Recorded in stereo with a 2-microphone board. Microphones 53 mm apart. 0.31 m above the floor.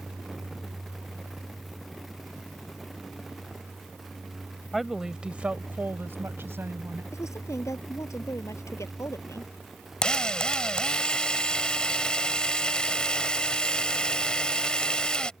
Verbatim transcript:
I believed he felt cold as much as anyone. It was something that he wanted very much to get hold of me.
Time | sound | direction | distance
4.7 | a woman speaking | centre (ahead or behind) | ?
7.1 | a woman speaking | 65° left (ahead or behind) | ?
10.0 | a drill | 15° left (ahead or behind) | ?